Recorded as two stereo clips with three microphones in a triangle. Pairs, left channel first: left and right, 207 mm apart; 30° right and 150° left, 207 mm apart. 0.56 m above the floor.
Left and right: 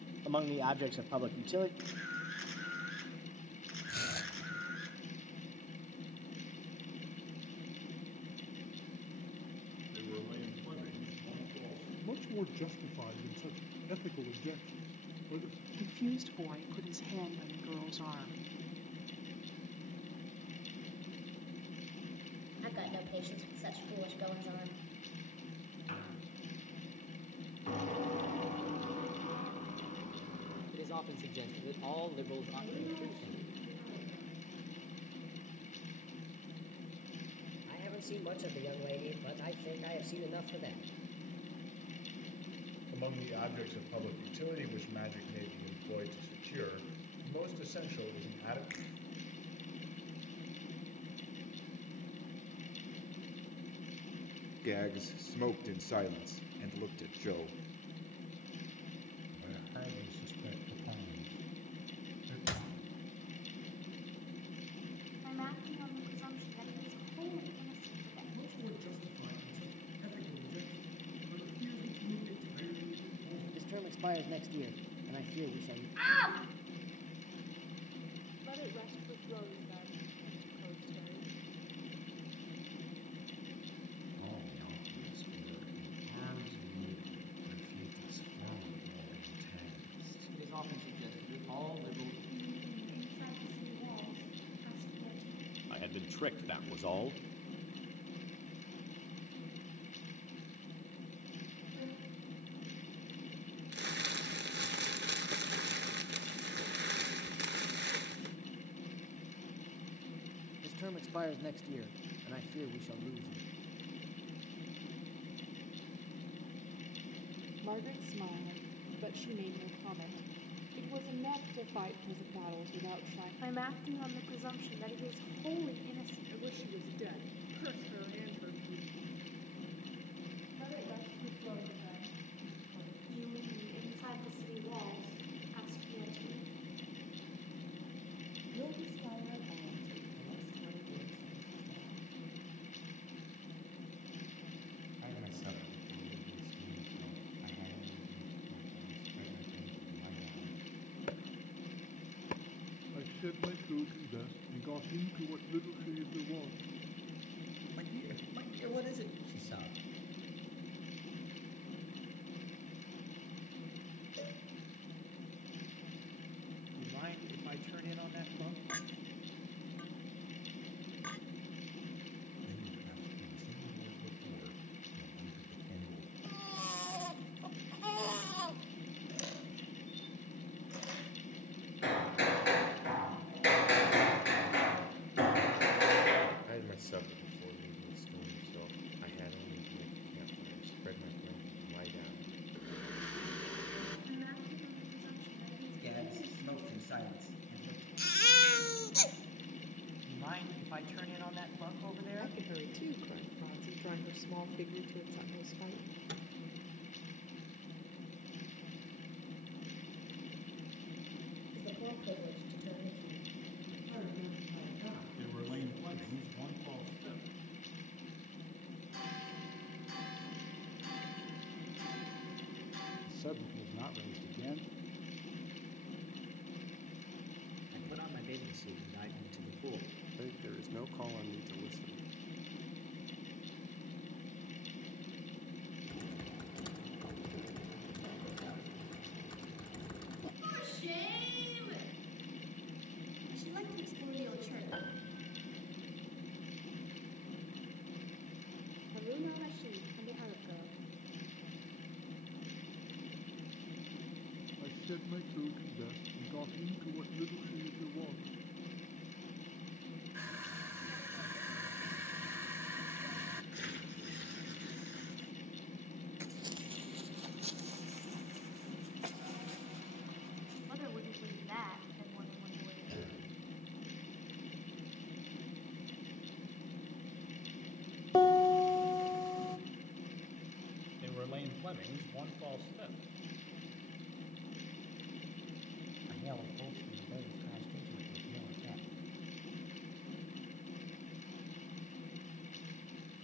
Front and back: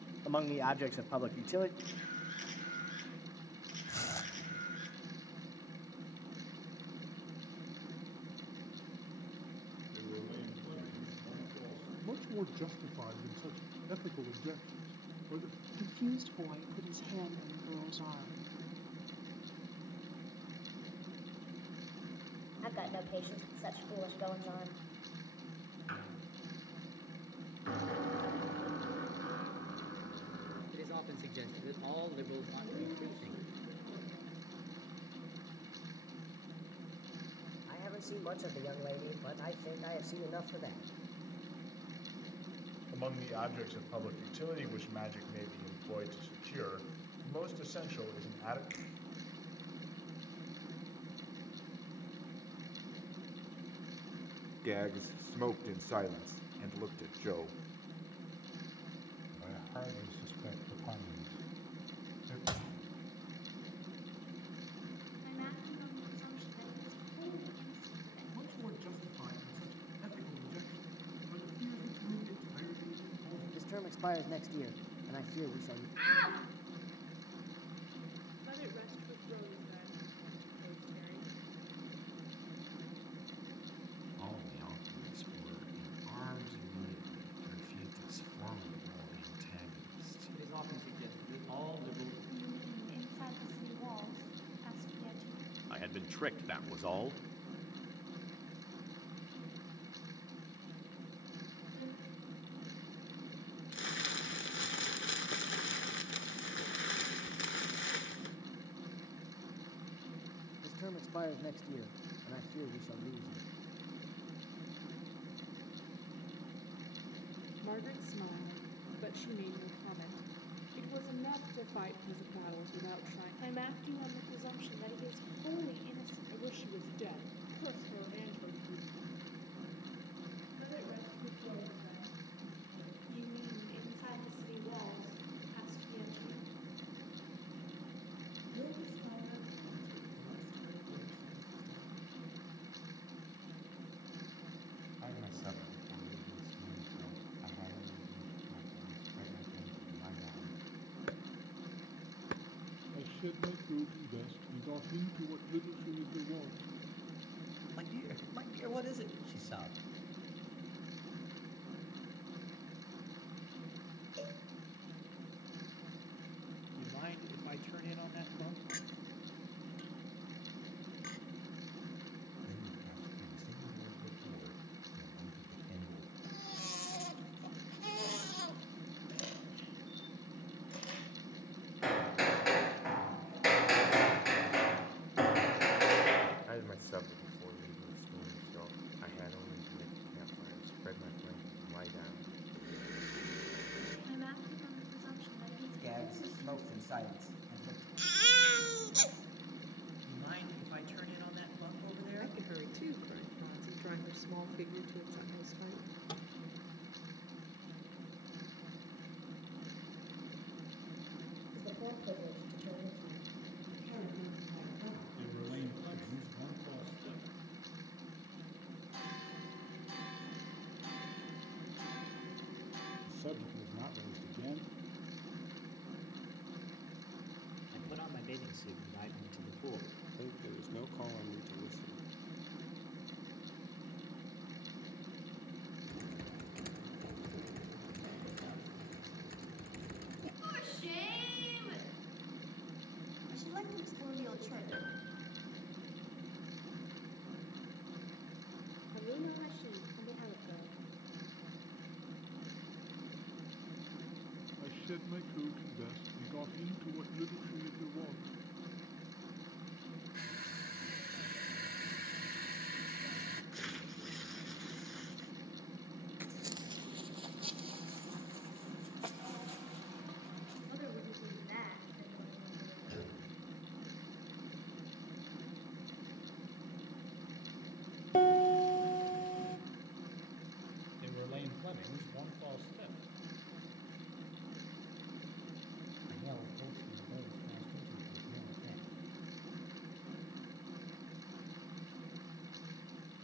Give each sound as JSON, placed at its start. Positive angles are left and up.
{"t": 0.2, "sound": "a man speaking", "azimuth_deg": -90, "distance_m": 0.7}
{"t": 1.8, "sound": "a camera shutter", "azimuth_deg": 100, "distance_m": 5.0}
{"t": 3.9, "sound": "tearing paper", "azimuth_deg": 45, "distance_m": 1.0}
{"t": 9.9, "sound": "a man speaking", "azimuth_deg": 165, "distance_m": 7.0}
{"t": 12.0, "sound": "a man speaking", "azimuth_deg": 100, "distance_m": 0.7}
{"t": 15.7, "sound": "a woman speaking", "azimuth_deg": -175, "distance_m": 1.1}
{"t": 22.6, "sound": "a woman speaking", "azimuth_deg": -110, "distance_m": 2.0}
{"t": 25.9, "sound": "a squeak", "azimuth_deg": 145, "distance_m": 3.0}
{"t": 30.7, "sound": "a man speaking", "azimuth_deg": 145, "distance_m": 1.1}
{"t": 32.5, "sound": "a woman speaking", "azimuth_deg": 95, "distance_m": 7.5}
{"t": 37.7, "sound": "a man speaking", "azimuth_deg": 45, "distance_m": 1.8}
{"t": 42.9, "sound": "a man speaking", "azimuth_deg": 60, "distance_m": 2.5}
{"t": 48.7, "sound": "a finger snap", "azimuth_deg": 95, "distance_m": 7.5}
{"t": 54.6, "sound": "a man speaking", "azimuth_deg": 75, "distance_m": 1.0}
{"t": 59.3, "sound": "a man speaking", "azimuth_deg": -110, "distance_m": 2.5}
{"t": 62.5, "sound": "a clap", "azimuth_deg": 85, "distance_m": 2.0}
{"t": 65.2, "sound": "a woman speaking", "azimuth_deg": 10, "distance_m": 4.0}
{"t": 68.3, "sound": "a man speaking", "azimuth_deg": 70, "distance_m": 4.5}
{"t": 73.5, "sound": "a man speaking", "azimuth_deg": -95, "distance_m": 1.0}
{"t": 76.0, "sound": "a shout", "azimuth_deg": -175, "distance_m": 4.0}
{"t": 78.4, "sound": "a woman speaking", "azimuth_deg": 150, "distance_m": 1.5}
{"t": 84.2, "sound": "a man speaking", "azimuth_deg": -120, "distance_m": 3.0}
{"t": 90.3, "sound": "a man speaking", "azimuth_deg": -155, "distance_m": 4.5}
{"t": 92.3, "sound": "a woman speaking", "azimuth_deg": 60, "distance_m": 3.5}
{"t": 95.7, "sound": "a man speaking", "azimuth_deg": 70, "distance_m": 0.7}
{"t": 101.7, "sound": "a violin", "azimuth_deg": 125, "distance_m": 8.5}
{"t": 103.7, "sound": "crumpling", "azimuth_deg": -55, "distance_m": 0.8}
{"t": 110.6, "sound": "a man speaking", "azimuth_deg": 0, "distance_m": 0.7}
{"t": 117.6, "sound": "a woman speaking", "azimuth_deg": -45, "distance_m": 1.3}
{"t": 123.4, "sound": "a woman speaking", "azimuth_deg": 10, "distance_m": 1.6}
{"t": 126.3, "sound": "a woman speaking", "azimuth_deg": -80, "distance_m": 1.5}
{"t": 130.6, "sound": "a woman speaking", "azimuth_deg": 160, "distance_m": 4.0}
{"t": 133.1, "sound": "a woman speaking", "azimuth_deg": 25, "distance_m": 7.5}
{"t": 138.5, "sound": "a woman speaking", "azimuth_deg": 165, "distance_m": 2.5}
{"t": 145.0, "sound": "a man speaking", "azimuth_deg": -140, "distance_m": 5.0}
{"t": 151.1, "sound": "chopping", "azimuth_deg": 135, "distance_m": 0.5}
{"t": 152.9, "sound": "a man speaking", "azimuth_deg": 160, "distance_m": 0.8}
{"t": 157.7, "sound": "a man speaking", "azimuth_deg": 60, "distance_m": 2.5}
{"t": 164.2, "sound": "a cowbell", "azimuth_deg": 95, "distance_m": 1.8}
{"t": 166.8, "sound": "a man speaking", "azimuth_deg": -65, "distance_m": 1.0}
{"t": 168.7, "sound": "a clink", "azimuth_deg": 10, "distance_m": 0.9}
{"t": 172.4, "sound": "a man speaking", "azimuth_deg": 120, "distance_m": 2.5}
{"t": 176.2, "sound": "a baby crying", "azimuth_deg": 10, "distance_m": 1.6}
{"t": 179.1, "sound": "a camera shutter", "azimuth_deg": 35, "distance_m": 8.0}
{"t": 181.8, "sound": "hammering", "azimuth_deg": 60, "distance_m": 5.0}
{"t": 186.5, "sound": "a man speaking", "azimuth_deg": 50, "distance_m": 1.7}
{"t": 192.6, "sound": "a blender", "azimuth_deg": 5, "distance_m": 3.0}
{"t": 194.1, "sound": "a woman speaking", "azimuth_deg": -125, "distance_m": 3.5}
{"t": 195.8, "sound": "a man speaking", "azimuth_deg": 75, "distance_m": 4.0}
{"t": 198.0, "sound": "a baby crying", "azimuth_deg": 125, "distance_m": 0.7}
{"t": 200.1, "sound": "a man speaking", "azimuth_deg": 175, "distance_m": 3.5}
{"t": 202.2, "sound": "a woman speaking", "azimuth_deg": 135, "distance_m": 1.4}
{"t": 206.1, "sound": "a microwave", "azimuth_deg": -95, "distance_m": 1.3}
{"t": 211.6, "sound": "a woman speaking", "azimuth_deg": 110, "distance_m": 2.5}
{"t": 213.7, "sound": "a woman speaking", "azimuth_deg": 110, "distance_m": 4.5}
{"t": 215.2, "sound": "a man speaking", "azimuth_deg": 170, "distance_m": 4.5}
{"t": 218.9, "sound": "a bell", "azimuth_deg": 90, "distance_m": 10.0}
{"t": 223.1, "sound": "a man speaking", "azimuth_deg": 140, "distance_m": 1.0}
{"t": 227.7, "sound": "a man speaking", "azimuth_deg": -70, "distance_m": 1.5}
{"t": 230.2, "sound": "a man speaking", "azimuth_deg": -35, "distance_m": 0.9}
{"t": 235.8, "sound": "typing on a keyboard", "azimuth_deg": 150, "distance_m": 1.7}
{"t": 240.4, "sound": "a shout", "azimuth_deg": 65, "distance_m": 7.0}
{"t": 243.3, "sound": "a woman speaking", "azimuth_deg": -140, "distance_m": 4.5}
{"t": 244.7, "sound": "a piano", "azimuth_deg": 165, "distance_m": 3.5}
{"t": 248.9, "sound": "a woman speaking", "azimuth_deg": -55, "distance_m": 1.3}
{"t": 254.6, "sound": "a man speaking", "azimuth_deg": 80, "distance_m": 0.6}
{"t": 260.1, "sound": "crushing", "azimuth_deg": -170, "distance_m": 1.4}
{"t": 263.5, "sound": "tearing paper", "azimuth_deg": 60, "distance_m": 2.5}
{"t": 266.2, "sound": "footsteps", "azimuth_deg": -145, "distance_m": 0.5}
{"t": 270.7, "sound": "a woman speaking", "azimuth_deg": -170, "distance_m": 4.5}
{"t": 272.9, "sound": "a clunk", "azimuth_deg": 135, "distance_m": 7.5}
{"t": 278.1, "sound": "a piano", "azimuth_deg": 20, "distance_m": 1.4}
{"t": 281.0, "sound": "a man speaking", "azimuth_deg": -175, "distance_m": 3.0}
{"t": 286.1, "sound": "a man speaking", "azimuth_deg": 180, "distance_m": 3.5}